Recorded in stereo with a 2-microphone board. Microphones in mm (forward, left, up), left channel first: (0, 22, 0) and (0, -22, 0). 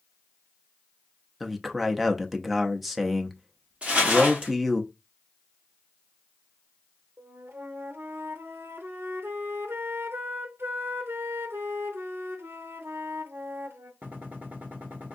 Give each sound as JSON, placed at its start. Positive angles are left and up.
{"t": 1.4, "sound": "a man speaking", "side_deg": 0, "distance_m": 0.5}
{"t": 3.8, "sound": "crumpling", "side_deg": -30, "distance_m": 1.3}
{"t": 7.2, "sound": "a flute", "side_deg": -85, "distance_m": 0.6}
{"t": 14.0, "sound": "a gunshot", "side_deg": -40, "distance_m": 1.5}